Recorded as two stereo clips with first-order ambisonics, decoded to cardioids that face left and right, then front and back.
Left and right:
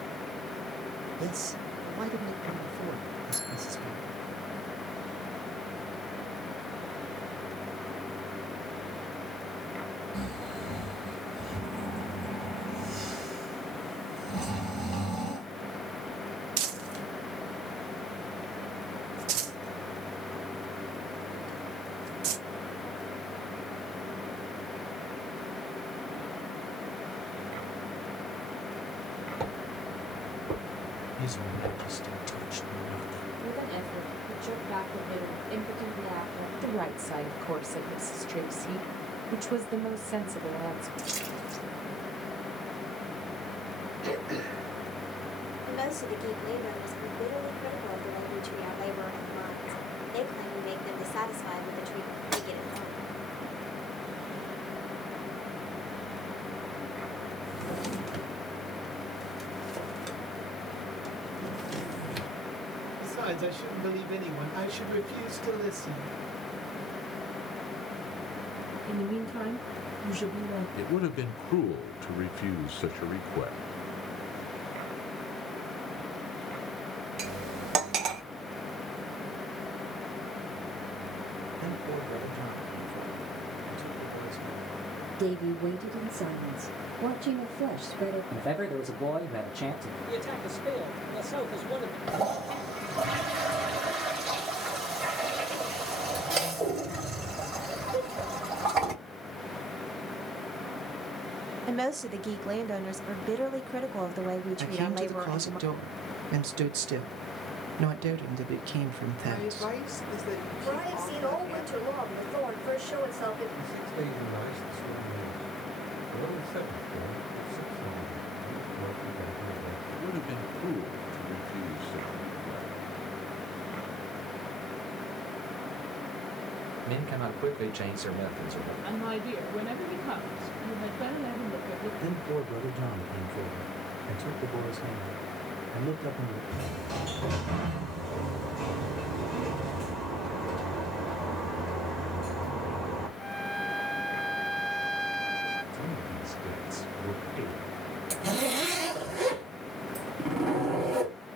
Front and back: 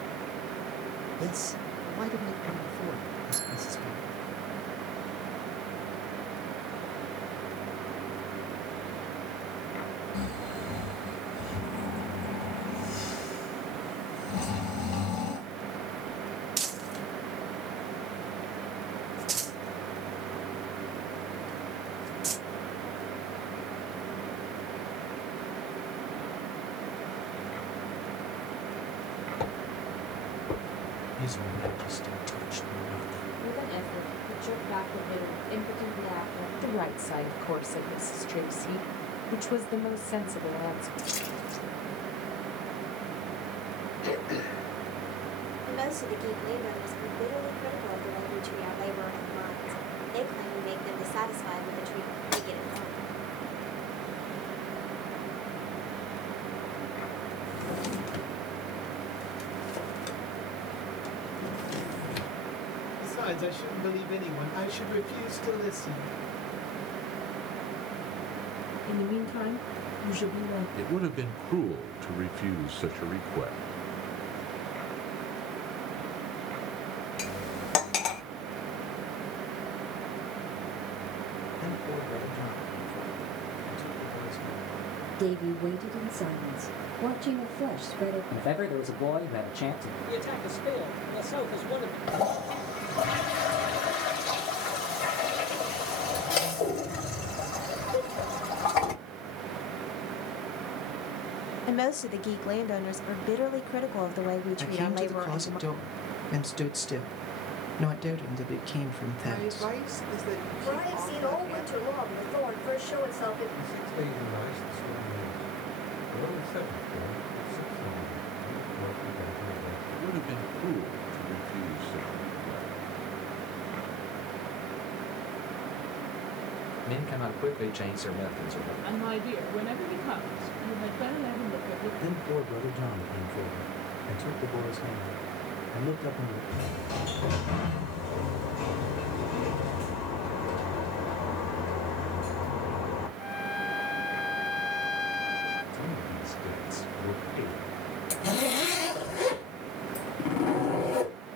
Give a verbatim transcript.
Yes, why didn't it come before? asked Missus Pig. His Majesty touched nothing. With an effort, he jerked back the little, impotent laughter. The right side, of course, said Missus Tracy, which was the most sensible answer. Most of the geek landowners are bitterly critical of the way we treat our labor and mines. They claim we make them dissatisfied with the treatment they get at home. Besides, I shouldn't believe anyone. I should refuse to listen. In the meantime, you shall be left. It would have been cruel to refuse such a request. Davy waited in silence, watching a flush spread out. If ever there was a boy who had a chance to... The attack has failed. The South is one of them. And most of the geek landowners are bitterly critical of the way we treat our labor. I came to the closet door and stood still, not doubting that it came from thence. My advice is that you For I have seen all winter long the thorn first show itself in... Six days and nights, the storm moves. Well, the seventh day, it's six long. It would have been cruel to refuse such a request. Men cannot quickly change their methods. Or and my dear, whenever he comes, you had better let him look at it. Then poor Brother John came forward and took the boy's hand and looked up into it.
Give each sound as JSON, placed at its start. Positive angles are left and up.
{"t": 1.2, "sound": "a man speaking", "azimuth_deg": -140, "distance_m": 0.7}
{"t": 3.3, "sound": "a buzzer", "azimuth_deg": -175, "distance_m": 0.7}
{"t": 10.1, "sound": "snoring", "azimuth_deg": -20, "distance_m": 4.0}
{"t": 16.6, "sound": "crumpling", "azimuth_deg": -115, "distance_m": 0.7}
{"t": 29.4, "sound": "footsteps", "azimuth_deg": -30, "distance_m": 2.5}
{"t": 31.2, "sound": "a man speaking", "azimuth_deg": 55, "distance_m": 0.8}
{"t": 33.4, "sound": "a woman speaking", "azimuth_deg": -15, "distance_m": 1.5}
{"t": 36.6, "sound": "a woman speaking", "azimuth_deg": -20, "distance_m": 1.5}
{"t": 41.0, "sound": "a splash", "azimuth_deg": -35, "distance_m": 4.0}
{"t": 44.0, "sound": "throat clearing", "azimuth_deg": -10, "distance_m": 2.5}
{"t": 45.7, "sound": "a woman speaking", "azimuth_deg": 150, "distance_m": 1.2}
{"t": 52.3, "sound": "breaking glass", "azimuth_deg": -15, "distance_m": 3.5}
{"t": 57.5, "sound": "a drawer", "azimuth_deg": -10, "distance_m": 0.8}
{"t": 63.0, "sound": "a man speaking", "azimuth_deg": -35, "distance_m": 2.0}
{"t": 68.9, "sound": "a woman speaking", "azimuth_deg": -5, "distance_m": 2.0}
{"t": 70.8, "sound": "a man speaking", "azimuth_deg": 125, "distance_m": 0.6}
{"t": 77.2, "sound": "cutlery clinking", "azimuth_deg": -40, "distance_m": 0.6}
{"t": 81.6, "sound": "a man speaking", "azimuth_deg": -50, "distance_m": 1.5}
{"t": 85.2, "sound": "a woman speaking", "azimuth_deg": -135, "distance_m": 0.8}
{"t": 88.3, "sound": "a man speaking", "azimuth_deg": -5, "distance_m": 0.7}
{"t": 90.1, "sound": "a man speaking", "azimuth_deg": -10, "distance_m": 3.5}
{"t": 92.1, "sound": "a toilet flushing", "azimuth_deg": -25, "distance_m": 3.5}
{"t": 97.9, "sound": "a cowbell", "azimuth_deg": -35, "distance_m": 3.0}
{"t": 101.7, "sound": "a woman speaking", "azimuth_deg": -15, "distance_m": 0.6}
{"t": 104.6, "sound": "a man speaking", "azimuth_deg": -80, "distance_m": 0.9}
{"t": 109.2, "sound": "a woman speaking", "azimuth_deg": 150, "distance_m": 1.1}
{"t": 110.6, "sound": "a woman speaking", "azimuth_deg": -40, "distance_m": 2.5}
{"t": 113.6, "sound": "a man speaking", "azimuth_deg": -20, "distance_m": 2.0}
{"t": 119.9, "sound": "a man speaking", "azimuth_deg": 160, "distance_m": 0.5}
{"t": 126.8, "sound": "a man speaking", "azimuth_deg": -65, "distance_m": 1.3}
{"t": 128.8, "sound": "a woman speaking", "azimuth_deg": -160, "distance_m": 0.8}
{"t": 132.0, "sound": "a man speaking", "azimuth_deg": -35, "distance_m": 3.5}
{"t": 136.5, "sound": "a sliding door", "azimuth_deg": -15, "distance_m": 1.6}
{"t": 143.2, "sound": "a trumpet", "azimuth_deg": -5, "distance_m": 0.5}
{"t": 145.7, "sound": "a man speaking", "azimuth_deg": -5, "distance_m": 2.5}
{"t": 148.1, "sound": "a zipper", "azimuth_deg": -10, "distance_m": 2.5}